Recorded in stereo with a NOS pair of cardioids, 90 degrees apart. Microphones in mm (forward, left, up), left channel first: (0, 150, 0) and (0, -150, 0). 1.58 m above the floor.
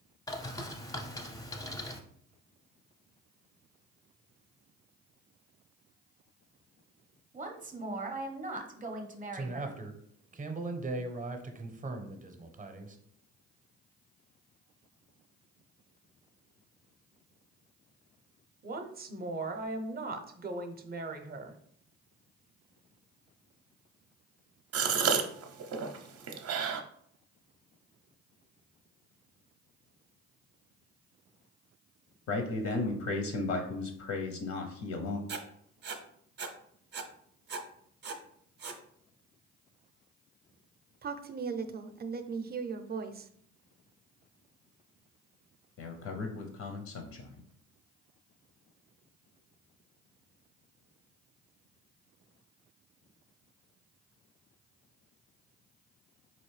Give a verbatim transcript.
Once more, I am not going to marry Soon her. after, Campbell and Day arrive to confirm the dismal tidings. Once more, I am not going to marry her. Rightly then we praise him by whose praise not he alone. Talk to me a little, and let me hear your voice. They are covered with common sunshine.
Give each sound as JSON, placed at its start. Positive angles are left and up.
{"t": 0.3, "sound": "a bird", "azimuth_deg": 10, "distance_m": 0.6}
{"t": 7.3, "sound": "a woman speaking", "azimuth_deg": -25, "distance_m": 0.8}
{"t": 9.3, "sound": "a man speaking", "azimuth_deg": -25, "distance_m": 0.7}
{"t": 18.6, "sound": "a woman speaking", "azimuth_deg": -30, "distance_m": 0.7}
{"t": 24.7, "sound": "a gasp", "azimuth_deg": -50, "distance_m": 0.6}
{"t": 32.3, "sound": "a man speaking", "azimuth_deg": 70, "distance_m": 0.7}
{"t": 35.3, "sound": "writing", "azimuth_deg": -35, "distance_m": 0.7}
{"t": 41.0, "sound": "a woman speaking", "azimuth_deg": -30, "distance_m": 0.5}
{"t": 45.8, "sound": "a man speaking", "azimuth_deg": 65, "distance_m": 0.7}